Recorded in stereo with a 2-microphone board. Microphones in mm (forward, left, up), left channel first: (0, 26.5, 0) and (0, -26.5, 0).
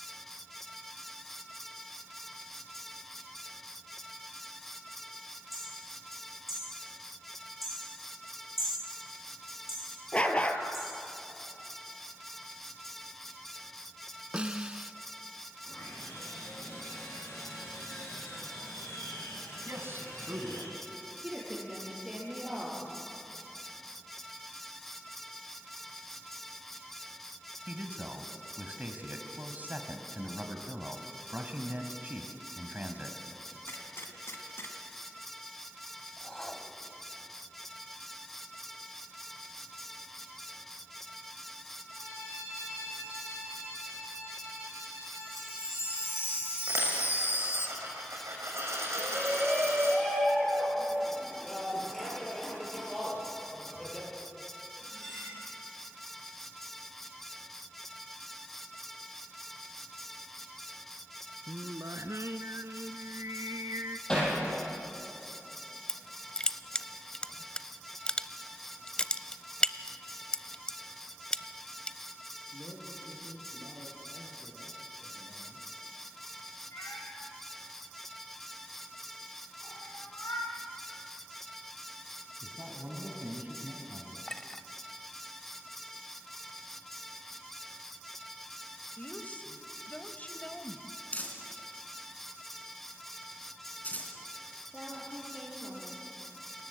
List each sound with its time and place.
5.5 s hammering: 70° left (ahead or behind), 9.5 m
10.1 s a dog barking: 25° left (ahead or behind), 1.3 m
14.3 s a snare drum: 20° right (ahead or behind), 0.6 m
15.7 s sawing: 50° left (ahead or behind), 7 m
19.7 s a man speaking: 55° right (ahead or behind), 2.5 m
21.2 s a woman speaking: 15° right (ahead or behind), 6.5 m
27.7 s a man speaking: 35° right (ahead or behind), 1.7 m
33.7 s a gunshot: 55° left (ahead or behind), 2.5 m
36.2 s a whoosh: 10° left (ahead or behind), 1.5 m
41.9 s a violin: 55° left (ahead or behind), 8 m
45.2 s a chime: 55° left (ahead or behind), 2 m
46.7 s a dropped coin: 65° right (ahead or behind), 7 m
49.0 s a shout: 5° left (ahead or behind), 6.5 m
54.8 s cutlery clinking: 10° left (ahead or behind), 6.5 m
61.5 s singing: 75° right (ahead or behind), 0.6 m
64.1 s hammering: 15° left (ahead or behind), 9.5 m
65.9 s crushing: 20° left (ahead or behind), 0.5 m
72.5 s a man speaking: 55° right (ahead or behind), 4 m
76.7 s a cat meowing: 75° left (ahead or behind), 3 m
82.4 s a man speaking: 30° right (ahead or behind), 2.5 m
84.3 s a clink: 10° left (ahead or behind), 0.8 m
89.0 s a woman speaking: 30° left (ahead or behind), 1.0 m
91.1 s crumpling: 30° left (ahead or behind), 3 m
94.7 s a woman speaking: 15° right (ahead or behind), 6 m